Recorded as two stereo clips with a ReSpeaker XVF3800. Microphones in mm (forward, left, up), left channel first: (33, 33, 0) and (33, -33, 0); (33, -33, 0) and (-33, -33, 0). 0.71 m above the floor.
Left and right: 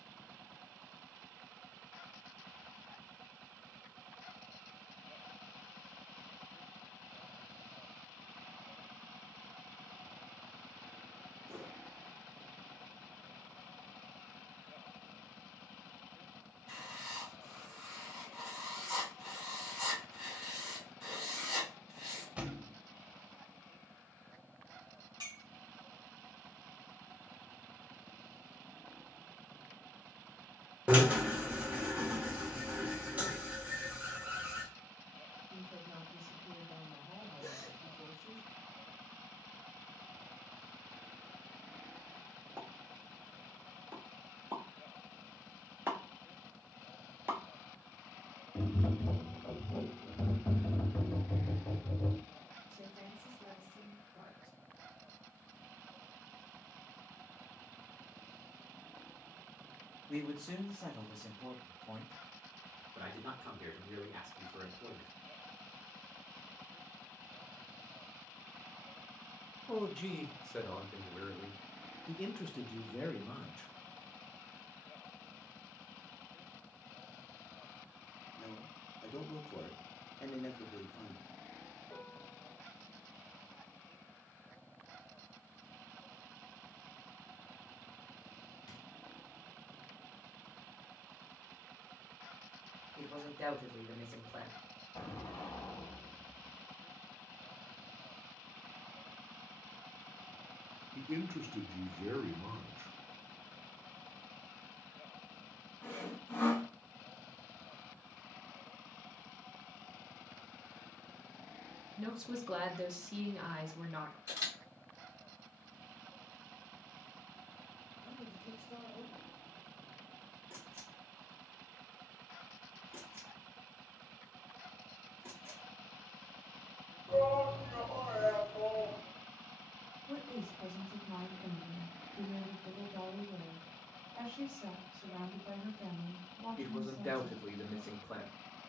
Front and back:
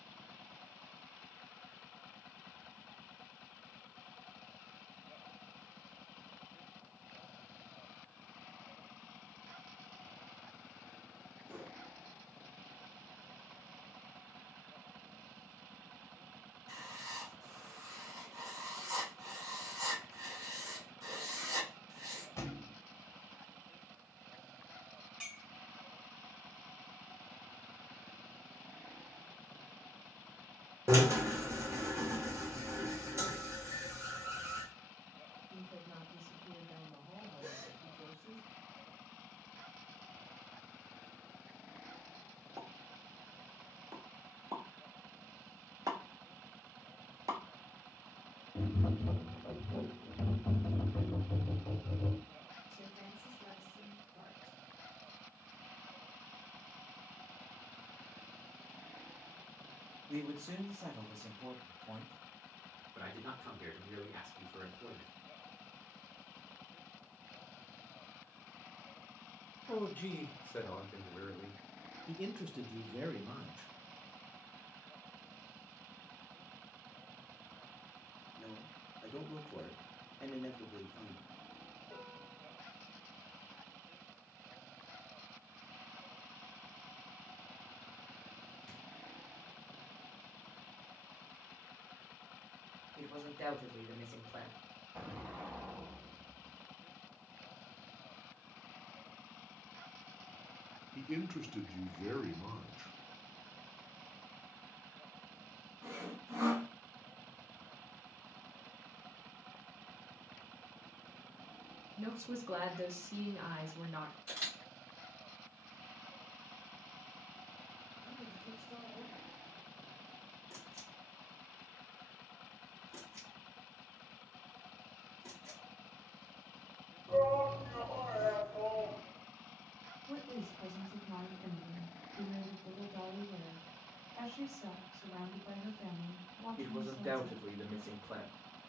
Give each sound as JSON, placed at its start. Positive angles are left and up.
{"t": 11.5, "sound": "a whoosh", "azimuth_deg": -125, "distance_m": 1.0}
{"t": 16.7, "sound": "writing", "azimuth_deg": -170, "distance_m": 1.3}
{"t": 22.4, "sound": "a thud", "azimuth_deg": -25, "distance_m": 0.6}
{"t": 25.2, "sound": "a clink", "azimuth_deg": -105, "distance_m": 1.6}
{"t": 30.9, "sound": "a drill", "azimuth_deg": -155, "distance_m": 0.9}
{"t": 35.5, "sound": "a woman speaking", "azimuth_deg": -170, "distance_m": 1.3}
{"t": 37.4, "sound": "a gasp", "azimuth_deg": 125, "distance_m": 0.6}
{"t": 42.6, "sound": "a pop", "azimuth_deg": -150, "distance_m": 0.8}
{"t": 48.5, "sound": "tapping", "azimuth_deg": 30, "distance_m": 0.9}
{"t": 52.7, "sound": "a woman speaking", "azimuth_deg": -165, "distance_m": 1.6}
{"t": 60.1, "sound": "a man speaking", "azimuth_deg": 175, "distance_m": 0.8}
{"t": 63.0, "sound": "a man speaking", "azimuth_deg": -135, "distance_m": 1.9}
{"t": 69.7, "sound": "a man speaking", "azimuth_deg": 15, "distance_m": 0.6}
{"t": 72.1, "sound": "a man speaking", "azimuth_deg": 140, "distance_m": 0.5}
{"t": 78.4, "sound": "a man speaking", "azimuth_deg": 80, "distance_m": 0.7}
{"t": 81.9, "sound": "a piano", "azimuth_deg": 45, "distance_m": 1.1}
{"t": 88.7, "sound": "a drawer", "azimuth_deg": 80, "distance_m": 1.0}
{"t": 93.0, "sound": "a man speaking", "azimuth_deg": -145, "distance_m": 2.0}
{"t": 95.0, "sound": "an explosion", "azimuth_deg": 115, "distance_m": 0.8}
{"t": 101.0, "sound": "a man speaking", "azimuth_deg": -100, "distance_m": 0.6}
{"t": 105.8, "sound": "sawing", "azimuth_deg": 140, "distance_m": 0.8}
{"t": 112.0, "sound": "a woman speaking", "azimuth_deg": -165, "distance_m": 0.8}
{"t": 114.3, "sound": "a camera shutter", "azimuth_deg": -140, "distance_m": 2.0}
{"t": 118.0, "sound": "a man speaking", "azimuth_deg": 90, "distance_m": 1.1}
{"t": 120.5, "sound": "a camera shutter", "azimuth_deg": -145, "distance_m": 1.5}
{"t": 127.1, "sound": "a shout", "azimuth_deg": -150, "distance_m": 2.5}
{"t": 130.1, "sound": "a woman speaking", "azimuth_deg": -160, "distance_m": 1.6}
{"t": 136.6, "sound": "a man speaking", "azimuth_deg": 160, "distance_m": 0.7}